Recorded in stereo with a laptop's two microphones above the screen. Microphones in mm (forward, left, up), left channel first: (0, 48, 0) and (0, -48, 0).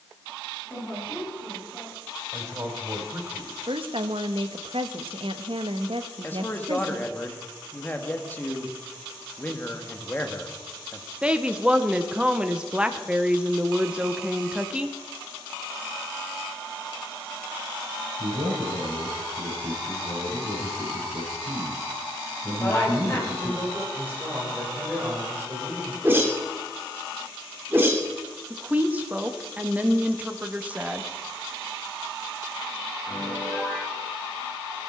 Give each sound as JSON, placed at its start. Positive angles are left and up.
{"t": 0.7, "sound": "a woman speaking", "side_deg": 20, "distance_m": 9.0}
{"t": 2.3, "sound": "a man speaking", "side_deg": -35, "distance_m": 3.0}
{"t": 3.7, "sound": "a woman speaking", "side_deg": -70, "distance_m": 1.0}
{"t": 6.2, "sound": "a man speaking", "side_deg": 20, "distance_m": 1.4}
{"t": 11.2, "sound": "a woman speaking", "side_deg": -10, "distance_m": 0.7}
{"t": 18.2, "sound": "a man speaking", "side_deg": -60, "distance_m": 6.5}
{"t": 22.6, "sound": "a woman speaking", "side_deg": 35, "distance_m": 4.5}
{"t": 23.9, "sound": "a man speaking", "side_deg": -15, "distance_m": 5.5}
{"t": 26.0, "sound": "a whoosh", "side_deg": -20, "distance_m": 2.0}
{"t": 28.5, "sound": "a woman speaking", "side_deg": -20, "distance_m": 1.6}
{"t": 33.1, "sound": "a piano", "side_deg": 10, "distance_m": 6.0}